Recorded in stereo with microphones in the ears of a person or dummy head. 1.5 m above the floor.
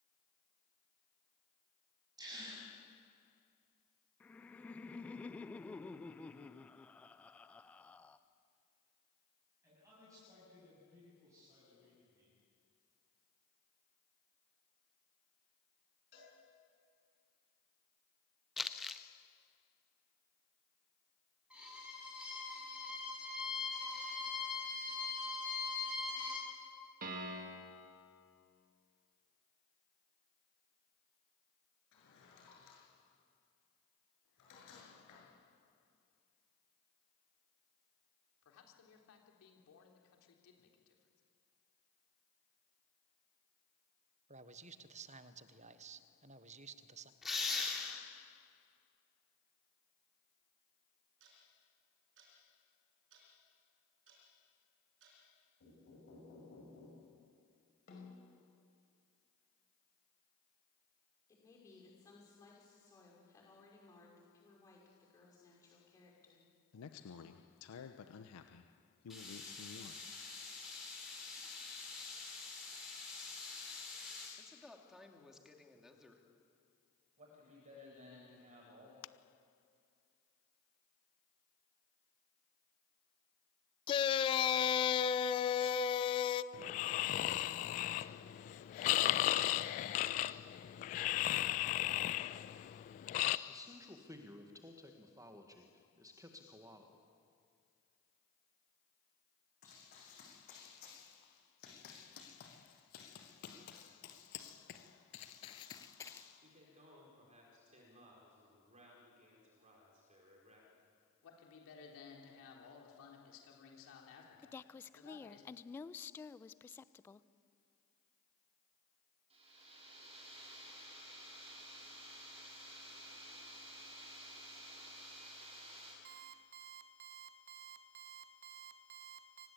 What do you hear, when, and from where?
2.2 s a gasp: 20° right (ahead or behind), 7.5 m
4.2 s laughter: 5° left (ahead or behind), 0.9 m
9.6 s a man speaking: 20° right (ahead or behind), 8.5 m
16.1 s a cowbell: 55° left (ahead or behind), 7 m
18.6 s crumpling: 5° right (ahead or behind), 0.6 m
21.5 s a violin: 5° right (ahead or behind), 7 m
27.0 s a piano: 45° right (ahead or behind), 2.5 m
31.9 s a drawer: 70° left (ahead or behind), 6.5 m
38.4 s a man speaking: 85° left, 3.5 m
44.3 s a man speaking: 40° right (ahead or behind), 1.2 m
47.2 s a drill: centre (ahead or behind), 3 m
51.2 s ticking: 70° right (ahead or behind), 5 m
55.6 s knocking: 65° left (ahead or behind), 8.5 m
57.9 s a snare drum: 50° left (ahead or behind), 5 m
61.3 s a woman speaking: 20° left (ahead or behind), 5.5 m
66.7 s a man speaking: 85° left, 1.1 m
69.1 s frying: centre (ahead or behind), 5.5 m
74.4 s a woman speaking: 5° right (ahead or behind), 2.5 m
77.2 s a man speaking: 40° right (ahead or behind), 7 m
79.0 s crushing: 85° left, 0.6 m
83.9 s a shout: 25° left (ahead or behind), 0.9 m
86.5 s snoring: 35° left (ahead or behind), 0.6 m
93.5 s a man speaking: 15° right (ahead or behind), 1.8 m
99.6 s running footsteps: 45° left (ahead or behind), 7 m; by 106.3 s 10° left (ahead or behind), 2 m
106.4 s a man speaking: 40° right (ahead or behind), 5 m
111.2 s a man speaking: 75° left (ahead or behind), 4 m
114.4 s a woman speaking: 10° left (ahead or behind), 0.6 m
119.3 s a hair dryer: 30° right (ahead or behind), 5 m
126.0 s an alarm clock: 55° right (ahead or behind), 1.2 m